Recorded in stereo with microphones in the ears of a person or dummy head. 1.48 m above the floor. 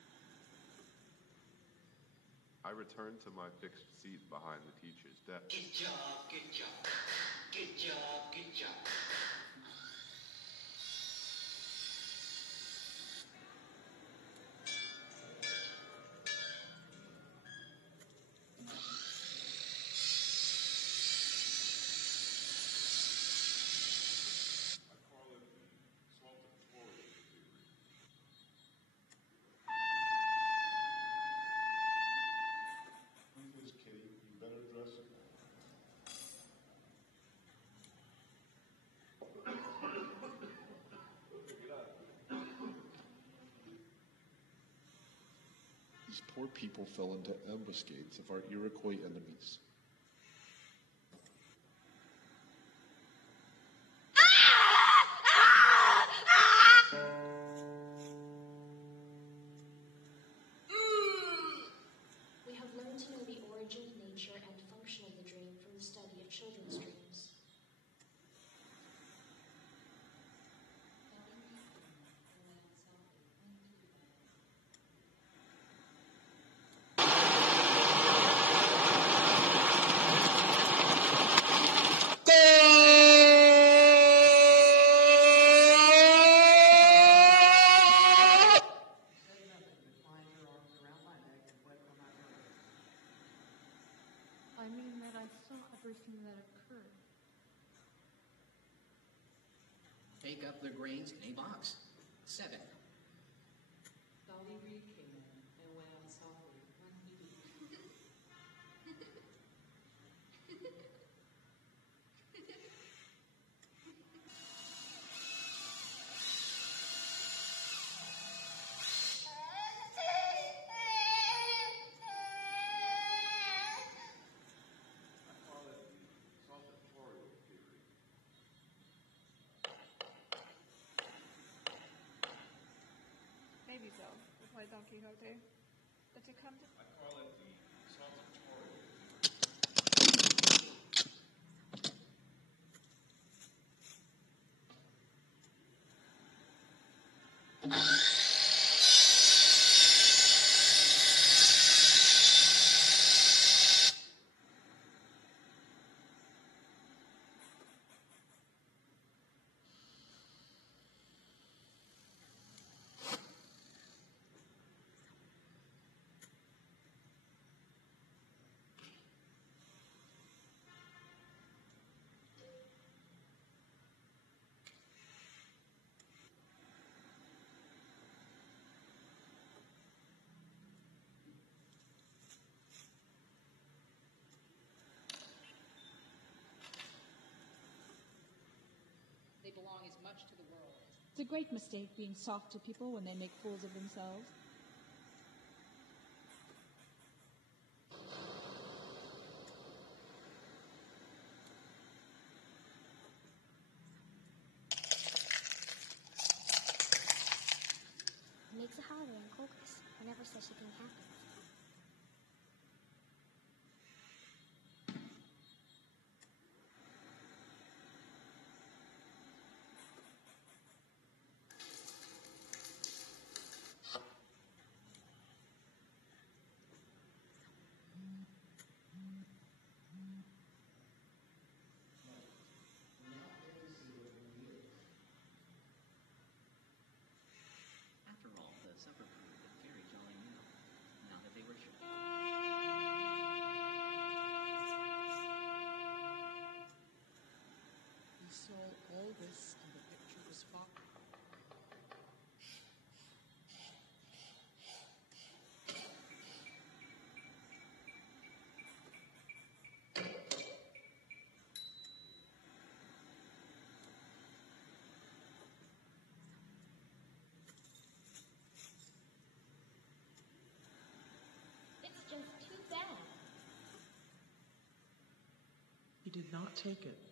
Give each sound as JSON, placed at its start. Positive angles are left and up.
{"t": 2.6, "sound": "a man speaking", "side_deg": 10, "distance_m": 1.3}
{"t": 5.5, "sound": "singing", "side_deg": -50, "distance_m": 3.5}
{"t": 9.5, "sound": "sawing", "side_deg": -70, "distance_m": 1.9}
{"t": 13.3, "sound": "a bell", "side_deg": 50, "distance_m": 6.0}
{"t": 18.6, "sound": "sawing", "side_deg": -55, "distance_m": 0.7}
{"t": 24.9, "sound": "a man speaking", "side_deg": 10, "distance_m": 4.5}
{"t": 29.7, "sound": "a trumpet", "side_deg": 0, "distance_m": 3.0}
{"t": 33.3, "sound": "a man speaking", "side_deg": 30, "distance_m": 7.5}
{"t": 35.1, "sound": "cutlery clinking", "side_deg": 60, "distance_m": 5.0}
{"t": 39.2, "sound": "a cough", "side_deg": -40, "distance_m": 1.4}
{"t": 46.1, "sound": "a man speaking", "side_deg": -45, "distance_m": 1.5}
{"t": 51.1, "sound": "a dropped coin", "side_deg": 5, "distance_m": 9.0}
{"t": 54.2, "sound": "a scream", "side_deg": 5, "distance_m": 1.8}
{"t": 56.9, "sound": "a guitar", "side_deg": -10, "distance_m": 7.0}
{"t": 60.7, "sound": "a scream", "side_deg": -25, "distance_m": 2.5}
{"t": 62.5, "sound": "a woman speaking", "side_deg": 10, "distance_m": 6.0}
{"t": 66.6, "sound": "a whoosh", "side_deg": -25, "distance_m": 0.6}
{"t": 71.1, "sound": "a woman speaking", "side_deg": -40, "distance_m": 9.0}
{"t": 77.0, "sound": "crushing", "side_deg": -10, "distance_m": 0.7}
{"t": 82.3, "sound": "a shout", "side_deg": -50, "distance_m": 0.6}
{"t": 89.1, "sound": "a man speaking", "side_deg": 15, "distance_m": 8.5}
{"t": 94.6, "sound": "a woman speaking", "side_deg": -50, "distance_m": 1.7}
{"t": 100.2, "sound": "a man speaking", "side_deg": -85, "distance_m": 2.5}
{"t": 104.3, "sound": "a woman speaking", "side_deg": 50, "distance_m": 6.5}
{"t": 107.4, "sound": "a giggle", "side_deg": -65, "distance_m": 3.0}
{"t": 114.3, "sound": "a drill", "side_deg": 10, "distance_m": 4.5}
{"t": 119.3, "sound": "a baby crying", "side_deg": 5, "distance_m": 4.0}
{"t": 125.3, "sound": "a man speaking", "side_deg": -15, "distance_m": 3.5}
{"t": 129.6, "sound": "hammering", "side_deg": -10, "distance_m": 3.0}
{"t": 133.7, "sound": "a woman speaking", "side_deg": -15, "distance_m": 1.3}
{"t": 136.8, "sound": "a man speaking", "side_deg": 65, "distance_m": 7.5}
{"t": 139.2, "sound": "tape being pulled", "side_deg": 0, "distance_m": 0.8}
{"t": 144.7, "sound": "a snare drum", "side_deg": -75, "distance_m": 2.5}
{"t": 147.6, "sound": "sawing", "side_deg": 0, "distance_m": 1.2}
{"t": 159.6, "sound": "a cupboard door", "side_deg": 25, "distance_m": 9.5}
{"t": 163.0, "sound": "a whoosh", "side_deg": 20, "distance_m": 1.7}
{"t": 168.8, "sound": "writing", "side_deg": 90, "distance_m": 8.0}
{"t": 172.4, "sound": "a cowbell", "side_deg": 60, "distance_m": 8.5}
{"t": 174.7, "sound": "a finger snap", "side_deg": -80, "distance_m": 4.5}
{"t": 181.2, "sound": "a cupboard door", "side_deg": 60, "distance_m": 4.0}
{"t": 185.1, "sound": "a camera shutter", "side_deg": 0, "distance_m": 4.0}
{"t": 189.4, "sound": "a woman speaking", "side_deg": -50, "distance_m": 3.0}
{"t": 191.2, "sound": "a woman speaking", "side_deg": -25, "distance_m": 0.6}
{"t": 197.9, "sound": "an explosion", "side_deg": -30, "distance_m": 4.0}
{"t": 204.7, "sound": "crushing", "side_deg": 15, "distance_m": 1.5}
{"t": 208.5, "sound": "a woman speaking", "side_deg": -65, "distance_m": 0.6}
{"t": 214.9, "sound": "an explosion", "side_deg": 80, "distance_m": 1.5}
{"t": 221.5, "sound": "dripping", "side_deg": 70, "distance_m": 2.5}
{"t": 223.8, "sound": "a thud", "side_deg": 25, "distance_m": 2.0}
{"t": 227.9, "sound": "a phone buzzing", "side_deg": -15, "distance_m": 1.0}
{"t": 232.0, "sound": "a man speaking", "side_deg": -60, "distance_m": 6.5}
{"t": 238.1, "sound": "a man speaking", "side_deg": -65, "distance_m": 2.5}
{"t": 241.8, "sound": "a violin", "side_deg": 35, "distance_m": 1.6}
{"t": 248.2, "sound": "a woman speaking", "side_deg": -70, "distance_m": 0.9}
{"t": 250.8, "sound": "knocking", "side_deg": -5, "distance_m": 7.0}
{"t": 252.4, "sound": "writing", "side_deg": -45, "distance_m": 7.0}
{"t": 255.7, "sound": "an alarm", "side_deg": -70, "distance_m": 5.5}
{"t": 261.6, "sound": "a bicycle bell", "side_deg": 65, "distance_m": 3.5}
{"t": 267.5, "sound": "keys jangling", "side_deg": -70, "distance_m": 4.5}
{"t": 271.8, "sound": "a woman speaking", "side_deg": -30, "distance_m": 2.5}
{"t": 276.1, "sound": "a woman speaking", "side_deg": -80, "distance_m": 1.4}